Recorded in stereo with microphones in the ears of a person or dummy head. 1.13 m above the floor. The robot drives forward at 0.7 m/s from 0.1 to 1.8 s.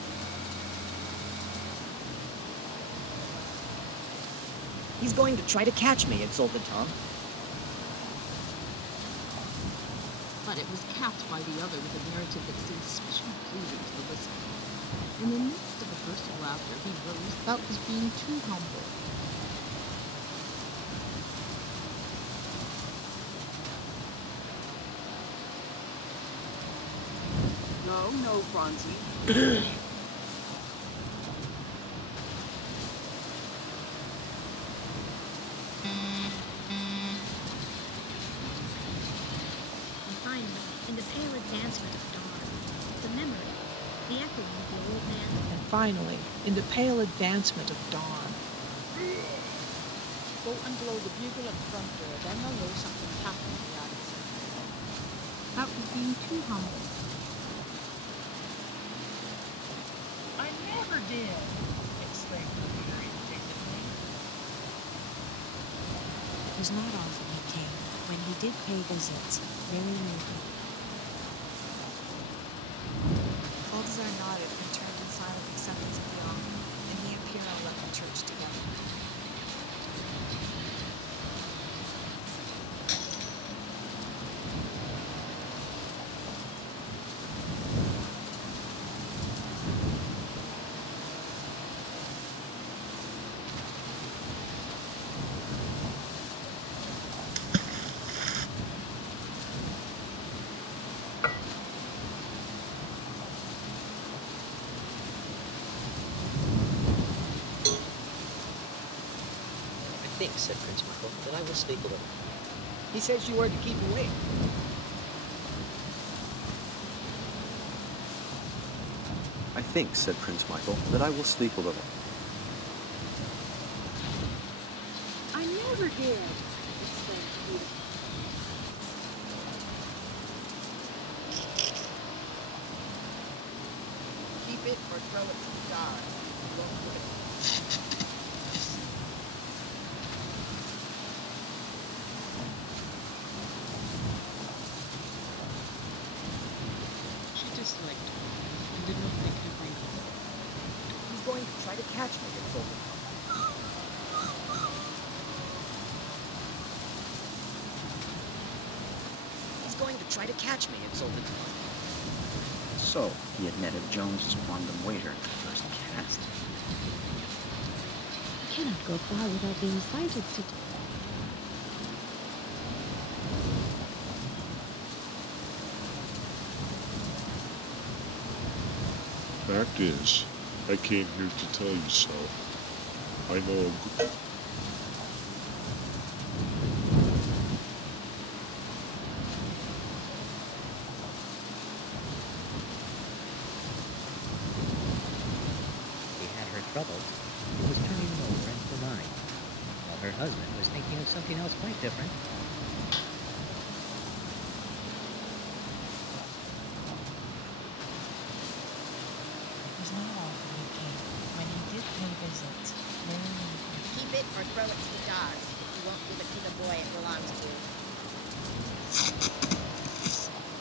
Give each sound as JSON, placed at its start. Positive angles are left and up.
{"t": 5.0, "sound": "a man speaking", "side_deg": -45}
{"t": 10.5, "sound": "a woman speaking", "side_deg": 20}
{"t": 17.5, "sound": "a woman speaking", "side_deg": -25}
{"t": 27.8, "sound": "a woman speaking", "side_deg": 85}
{"t": 29.3, "sound": "a cough", "side_deg": 15}
{"t": 35.8, "sound": "an alarm", "side_deg": 0}
{"t": 40.1, "sound": "a woman speaking", "side_deg": 65}
{"t": 45.5, "sound": "a woman speaking", "side_deg": -30}
{"t": 48.9, "sound": "a scream", "side_deg": -55}
{"t": 50.4, "sound": "a woman speaking", "side_deg": 0}
{"t": 55.6, "sound": "a woman speaking", "side_deg": -10}
{"t": 60.4, "sound": "a woman speaking", "side_deg": 50}
{"t": 66.5, "sound": "a woman speaking", "side_deg": 80}
{"t": 73.7, "sound": "a woman speaking", "side_deg": -80}
{"t": 82.9, "sound": "breaking glass", "side_deg": 80}
{"t": 97.4, "sound": "a splash", "side_deg": -45}
{"t": 101.2, "sound": "dishes clattering", "side_deg": 25}
{"t": 107.7, "sound": "a cowbell", "side_deg": -65}
{"t": 110.0, "sound": "a man speaking", "side_deg": -45}
{"t": 112.9, "sound": "a man speaking", "side_deg": -35}
{"t": 119.5, "sound": "a man speaking", "side_deg": -15}
{"t": 125.3, "sound": "a woman speaking", "side_deg": -70}
{"t": 131.3, "sound": "scissors", "side_deg": -85}
{"t": 134.4, "sound": "a woman speaking", "side_deg": -80}
{"t": 137.1, "sound": "tape being pulled", "side_deg": 60}
{"t": 147.3, "sound": "a woman speaking", "side_deg": 55}
{"t": 151.1, "sound": "a man speaking", "side_deg": 20}
{"t": 153.1, "sound": "crying", "side_deg": -35}
{"t": 159.6, "sound": "a man speaking", "side_deg": -55}
{"t": 162.8, "sound": "a man speaking", "side_deg": 15}
{"t": 168.4, "sound": "a woman speaking", "side_deg": 5}
{"t": 179.5, "sound": "a man speaking", "side_deg": -45}
{"t": 184.0, "sound": "a cowbell", "side_deg": -10}
{"t": 196.2, "sound": "a man speaking", "side_deg": 15}
{"t": 202.9, "sound": "a clap", "side_deg": 20}
{"t": 209.7, "sound": "a woman speaking", "side_deg": 45}
{"t": 213.9, "sound": "a woman speaking", "side_deg": -60}
{"t": 218.6, "sound": "tape being pulled", "side_deg": 65}